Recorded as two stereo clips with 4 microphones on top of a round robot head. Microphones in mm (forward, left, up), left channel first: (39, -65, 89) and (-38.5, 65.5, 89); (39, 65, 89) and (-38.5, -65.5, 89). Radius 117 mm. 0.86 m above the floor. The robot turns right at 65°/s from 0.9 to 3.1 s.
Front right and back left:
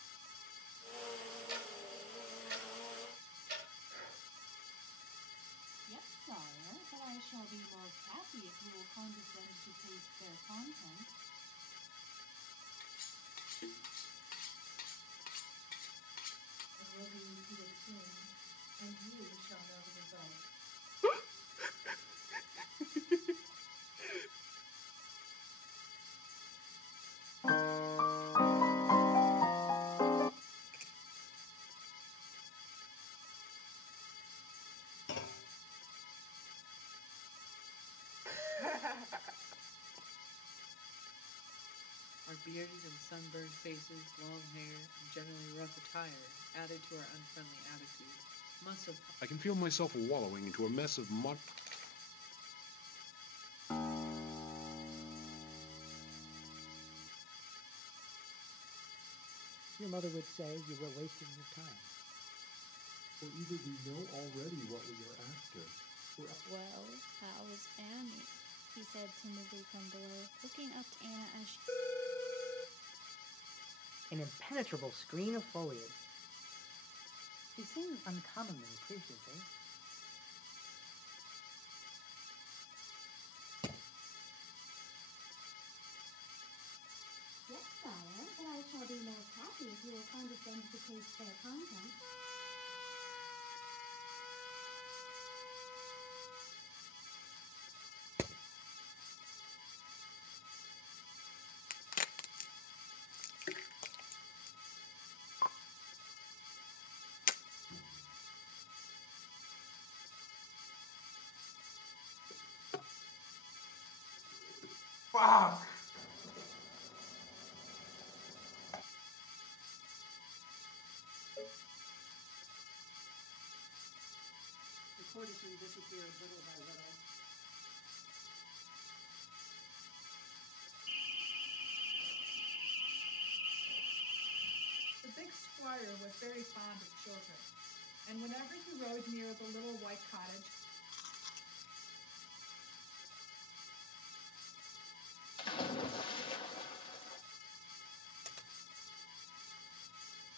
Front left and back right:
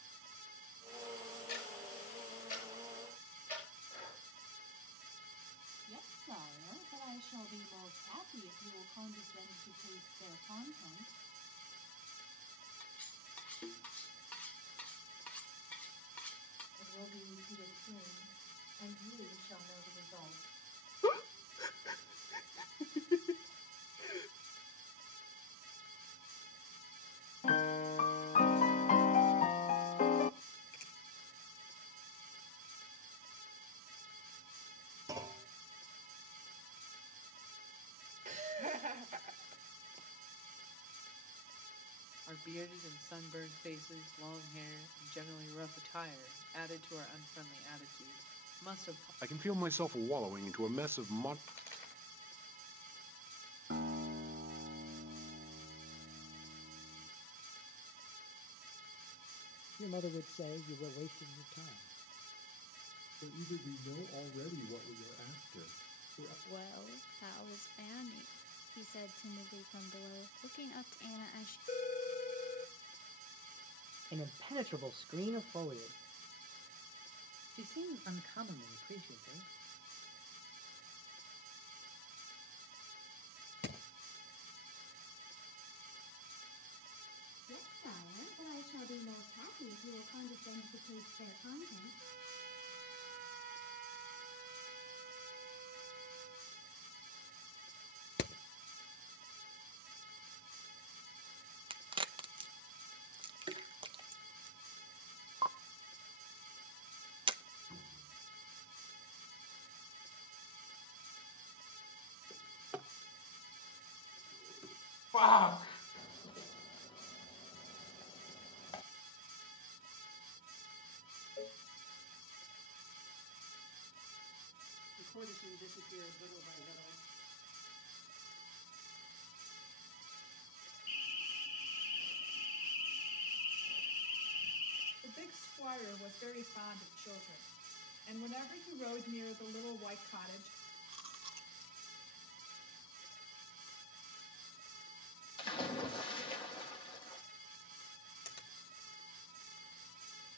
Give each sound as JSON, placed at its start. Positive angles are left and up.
{"t": 1.5, "sound": "ticking", "azimuth_deg": 35, "distance_m": 8.0}
{"t": 3.9, "sound": "breathing", "azimuth_deg": 125, "distance_m": 7.5}
{"t": 5.9, "sound": "a woman speaking", "azimuth_deg": 175, "distance_m": 2.0}
{"t": 12.8, "sound": "cutlery clinking", "azimuth_deg": -20, "distance_m": 0.8}
{"t": 16.8, "sound": "a woman speaking", "azimuth_deg": 135, "distance_m": 7.0}
{"t": 21.0, "sound": "a giggle", "azimuth_deg": 20, "distance_m": 1.0}
{"t": 27.4, "sound": "a piano", "azimuth_deg": 10, "distance_m": 0.5}
{"t": 30.7, "sound": "a finger snap", "azimuth_deg": 85, "distance_m": 8.0}
{"t": 35.1, "sound": "a clunk", "azimuth_deg": -50, "distance_m": 0.6}
{"t": 38.2, "sound": "laughter", "azimuth_deg": -165, "distance_m": 1.3}
{"t": 42.3, "sound": "a woman speaking", "azimuth_deg": -35, "distance_m": 1.6}
{"t": 49.2, "sound": "a man speaking", "azimuth_deg": -45, "distance_m": 0.7}
{"t": 51.5, "sound": "a pop", "azimuth_deg": 135, "distance_m": 8.0}
{"t": 53.7, "sound": "a guitar", "azimuth_deg": -140, "distance_m": 1.1}
{"t": 59.8, "sound": "a man speaking", "azimuth_deg": 40, "distance_m": 0.5}
{"t": 63.2, "sound": "a man speaking", "azimuth_deg": 45, "distance_m": 3.0}
{"t": 66.5, "sound": "a woman speaking", "azimuth_deg": 80, "distance_m": 0.7}
{"t": 71.7, "sound": "a phone ringing", "azimuth_deg": 15, "distance_m": 0.7}
{"t": 74.1, "sound": "a man speaking", "azimuth_deg": -155, "distance_m": 0.7}
{"t": 77.5, "sound": "a man speaking", "azimuth_deg": -135, "distance_m": 1.0}
{"t": 83.6, "sound": "hammering", "azimuth_deg": 60, "distance_m": 5.5}
{"t": 87.5, "sound": "a woman speaking", "azimuth_deg": 50, "distance_m": 4.5}
{"t": 92.0, "sound": "a trumpet", "azimuth_deg": -150, "distance_m": 0.8}
{"t": 98.2, "sound": "hammering", "azimuth_deg": 45, "distance_m": 0.5}
{"t": 101.7, "sound": "a crack", "azimuth_deg": -70, "distance_m": 0.8}
{"t": 107.7, "sound": "a cupboard door", "azimuth_deg": 140, "distance_m": 9.0}
{"t": 112.3, "sound": "a drawer", "azimuth_deg": -45, "distance_m": 0.5}
{"t": 115.1, "sound": "a shout", "azimuth_deg": 5, "distance_m": 0.8}
{"t": 121.4, "sound": "a cowbell", "azimuth_deg": 20, "distance_m": 1.0}
{"t": 125.0, "sound": "a man speaking", "azimuth_deg": 85, "distance_m": 8.5}
{"t": 130.9, "sound": "an alarm", "azimuth_deg": 35, "distance_m": 4.5}
{"t": 135.0, "sound": "a woman speaking", "azimuth_deg": 105, "distance_m": 3.5}
{"t": 140.9, "sound": "chewing", "azimuth_deg": -65, "distance_m": 1.5}
{"t": 145.4, "sound": "a splash", "azimuth_deg": 0, "distance_m": 1.5}
{"t": 148.2, "sound": "a finger snap", "azimuth_deg": 35, "distance_m": 3.0}